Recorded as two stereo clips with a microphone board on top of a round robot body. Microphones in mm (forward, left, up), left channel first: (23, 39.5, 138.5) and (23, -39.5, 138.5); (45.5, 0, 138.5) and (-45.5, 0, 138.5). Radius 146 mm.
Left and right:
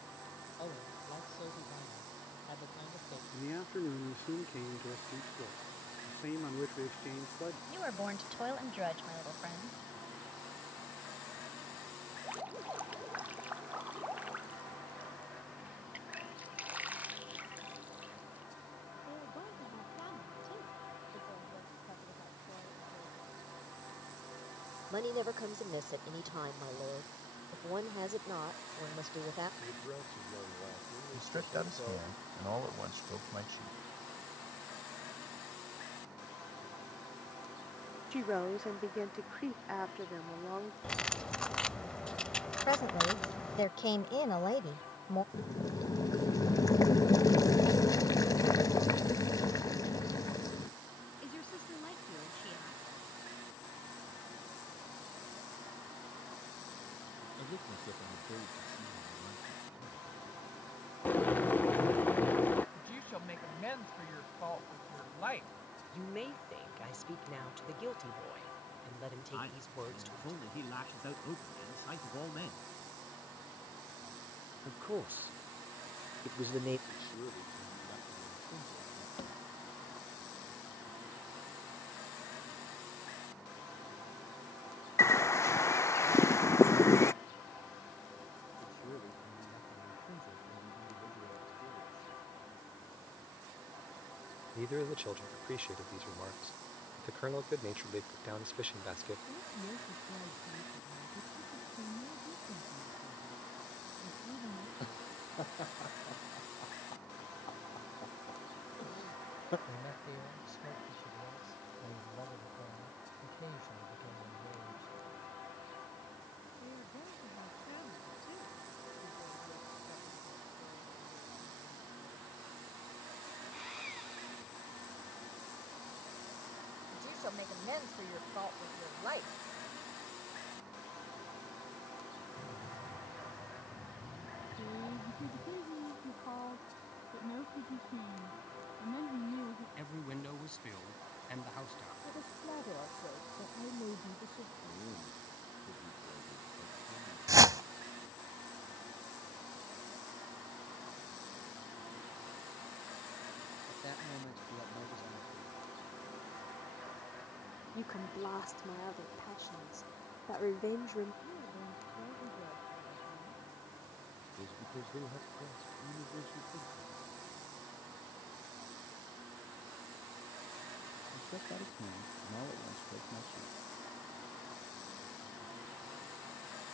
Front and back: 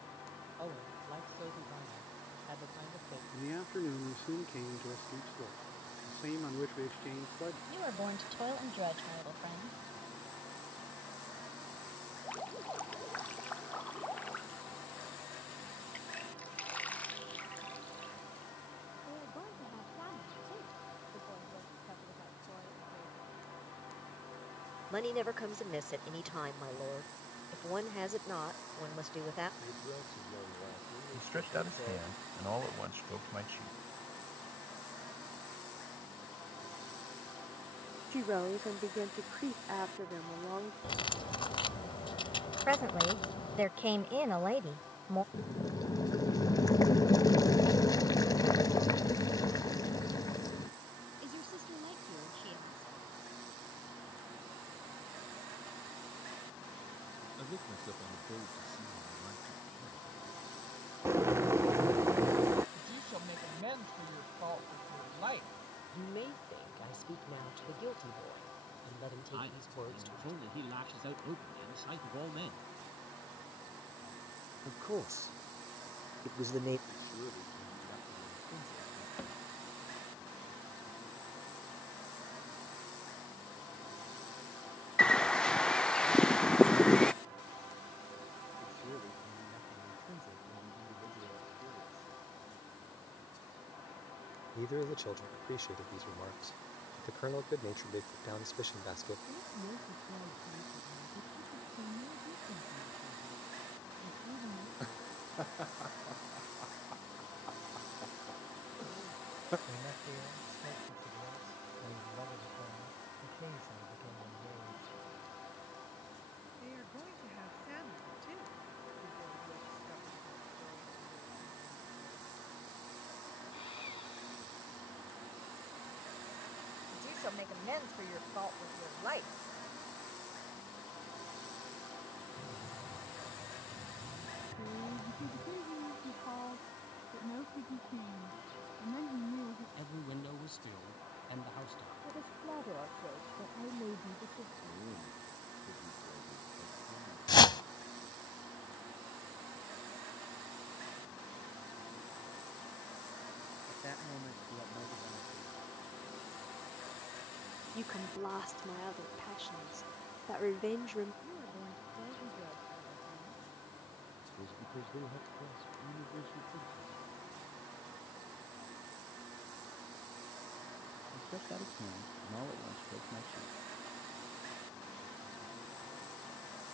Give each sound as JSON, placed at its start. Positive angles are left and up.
{"t": 0.6, "sound": "a man speaking", "azimuth_deg": 110}
{"t": 3.3, "sound": "a man speaking", "azimuth_deg": 50}
{"t": 7.7, "sound": "a woman speaking", "azimuth_deg": -170}
{"t": 12.2, "sound": "dripping", "azimuth_deg": -50}
{"t": 19.1, "sound": "a woman speaking", "azimuth_deg": 65}
{"t": 24.9, "sound": "a woman speaking", "azimuth_deg": -100}
{"t": 29.6, "sound": "a man speaking", "azimuth_deg": 15}
{"t": 31.1, "sound": "a man speaking", "azimuth_deg": -120}
{"t": 38.1, "sound": "a woman speaking", "azimuth_deg": -165}
{"t": 40.8, "sound": "cutlery clinking", "azimuth_deg": 10}
{"t": 42.7, "sound": "a woman speaking", "azimuth_deg": 110}
{"t": 45.3, "sound": "boiling", "azimuth_deg": 45}
{"t": 51.2, "sound": "a woman speaking", "azimuth_deg": 165}
{"t": 57.4, "sound": "a man speaking", "azimuth_deg": 90}
{"t": 61.0, "sound": "boiling", "azimuth_deg": 140}
{"t": 62.8, "sound": "a woman speaking", "azimuth_deg": 160}
{"t": 65.9, "sound": "a woman speaking", "azimuth_deg": 5}
{"t": 69.3, "sound": "a man speaking", "azimuth_deg": 150}
{"t": 74.7, "sound": "a man speaking", "azimuth_deg": -145}
{"t": 76.9, "sound": "a man speaking", "azimuth_deg": 55}
{"t": 79.2, "sound": "a thud", "azimuth_deg": 70}
{"t": 85.0, "sound": "a bird", "azimuth_deg": 75}
{"t": 88.6, "sound": "a man speaking", "azimuth_deg": 125}
{"t": 94.5, "sound": "a man speaking", "azimuth_deg": -20}
{"t": 99.3, "sound": "a woman speaking", "azimuth_deg": 170}
{"t": 104.8, "sound": "laughter", "azimuth_deg": 85}
{"t": 109.7, "sound": "a man speaking", "azimuth_deg": 125}
{"t": 116.6, "sound": "a woman speaking", "azimuth_deg": 90}
{"t": 123.5, "sound": "sawing", "azimuth_deg": 0}
{"t": 126.9, "sound": "a woman speaking", "azimuth_deg": -130}
{"t": 132.4, "sound": "breathing", "azimuth_deg": 45}
{"t": 134.6, "sound": "a woman speaking", "azimuth_deg": 50}
{"t": 139.8, "sound": "a man speaking", "azimuth_deg": 10}
{"t": 142.0, "sound": "a woman speaking", "azimuth_deg": 105}
{"t": 144.6, "sound": "a man speaking", "azimuth_deg": 150}
{"t": 147.3, "sound": "a whoosh", "azimuth_deg": -45}
{"t": 153.7, "sound": "a man speaking", "azimuth_deg": 65}
{"t": 157.8, "sound": "a woman speaking", "azimuth_deg": 85}
{"t": 161.2, "sound": "a woman speaking", "azimuth_deg": 95}
{"t": 164.2, "sound": "a man speaking", "azimuth_deg": 15}
{"t": 171.1, "sound": "a man speaking", "azimuth_deg": 105}